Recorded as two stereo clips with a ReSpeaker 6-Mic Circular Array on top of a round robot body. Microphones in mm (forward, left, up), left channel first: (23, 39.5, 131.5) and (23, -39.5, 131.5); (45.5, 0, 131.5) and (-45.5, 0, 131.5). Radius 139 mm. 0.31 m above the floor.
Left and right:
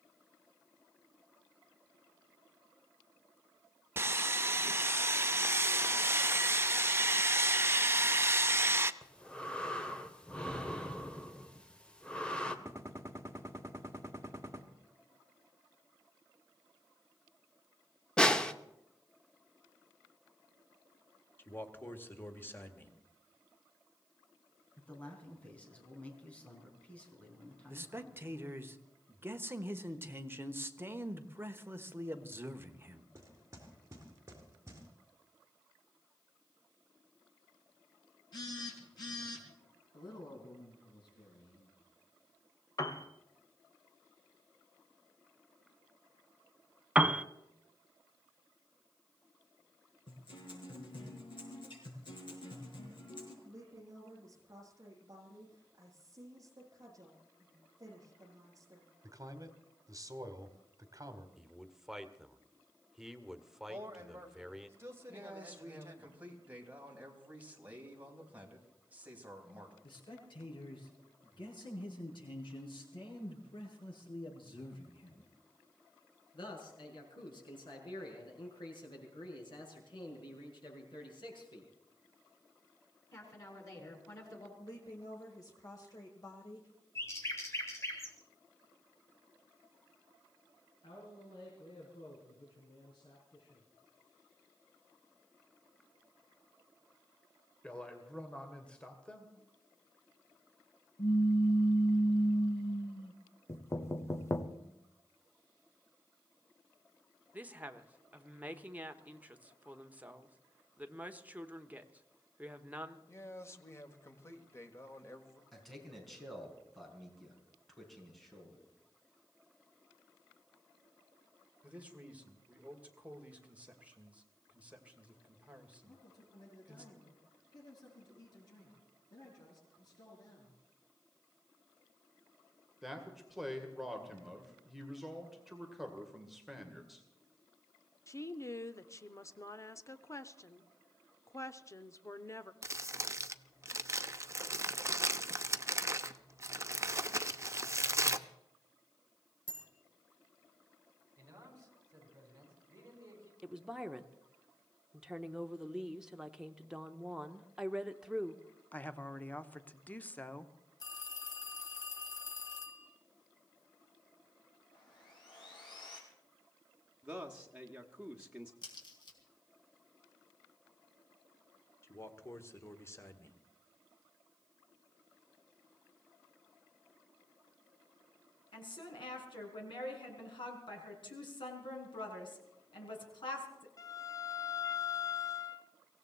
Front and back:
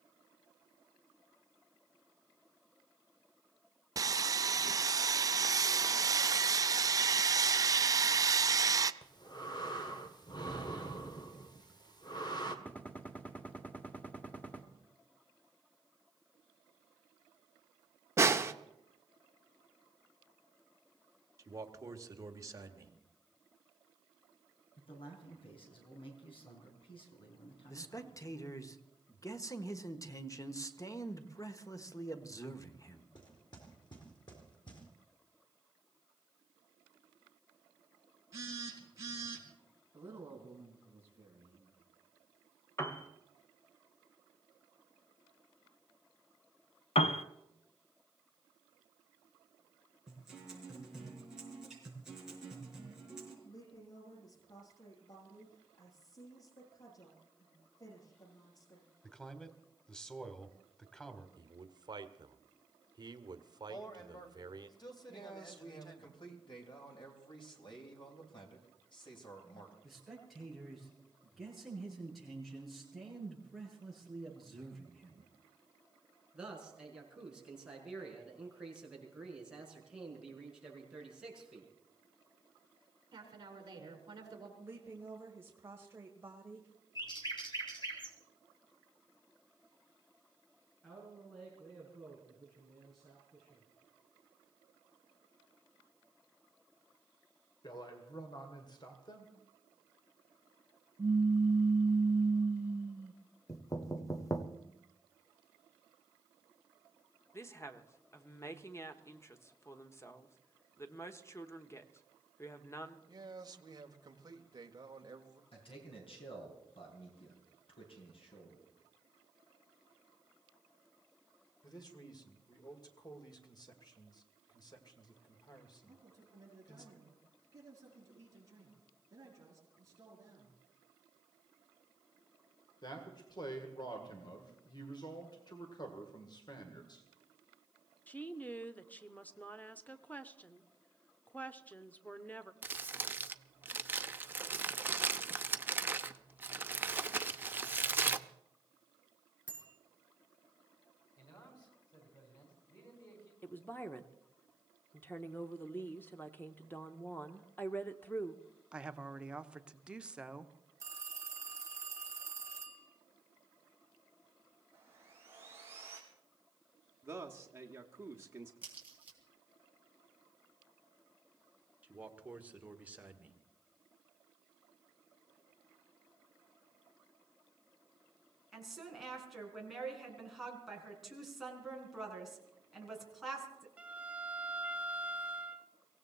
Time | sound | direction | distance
4.0 | sawing | 140° right | 0.7 m
9.0 | breathing | 15° left | 1.9 m
12.7 | a gunshot | 65° right | 1.7 m
18.2 | a snare drum | 160° left | 1.2 m
21.4 | a man speaking | 140° left | 2 m
24.8 | a man speaking | 15° left | 4.5 m
27.7 | a man speaking | 40° right | 1.5 m
33.1 | knocking | 35° right | 4 m
38.3 | a phone buzzing | 125° left | 5 m
39.9 | a woman speaking | 115° left | 4 m
42.8 | a piano | 55° left | 1.6 m
47.0 | a piano | 15° right | 0.6 m
50.1 | a guitar | 95° left | 6 m
53.5 | a woman speaking | 45° right | 10 m
59.0 | a man speaking | 80° right | 2 m
61.4 | a man speaking | 175° right | 1.4 m
63.7 | a man speaking | 35° right | 2.5 m
65.1 | a man speaking | 20° right | 3.5 m
69.8 | a man speaking | 90° left | 8.5 m
76.3 | a man speaking | 100° left | 6 m
83.1 | a woman speaking | 135° left | 5.5 m
84.6 | a woman speaking | 120° left | 2 m
87.0 | a bird | 35° left | 3.5 m
90.8 | a man speaking | 90° left | 5.5 m
97.6 | a man speaking | 15° left | 2 m
101.0 | a pop | 105° left | 2.5 m
103.5 | knocking | 40° left | 1.2 m
107.3 | a woman speaking | 35° right | 1.4 m
113.1 | a man speaking | 140° left | 1.7 m
115.5 | a man speaking | straight ahead | 4.5 m
121.6 | a man speaking | 20° right | 2.5 m
125.8 | a man speaking | 125° left | 5.5 m
132.8 | a man speaking | 5° right | 2 m
138.1 | a woman speaking | 65° left | 1.0 m
142.6 | crumpling | 120° right | 0.8 m
149.5 | a bicycle bell | 75° left | 5.5 m
151.2 | a man speaking | 40° right | 4 m
153.4 | a woman speaking | 25° right | 1.1 m
158.7 | a woman speaking | 120° left | 1.1 m
160.8 | a phone ringing | 125° left | 1.9 m
164.7 | sawing | 115° left | 4 m
167.0 | a man speaking | 150° right | 1.3 m
168.6 | a crack | 110° left | 4 m
171.8 | a man speaking | 115° left | 1.8 m
178.5 | a woman speaking | 90° left | 4.5 m
183.8 | a violin | 110° left | 0.9 m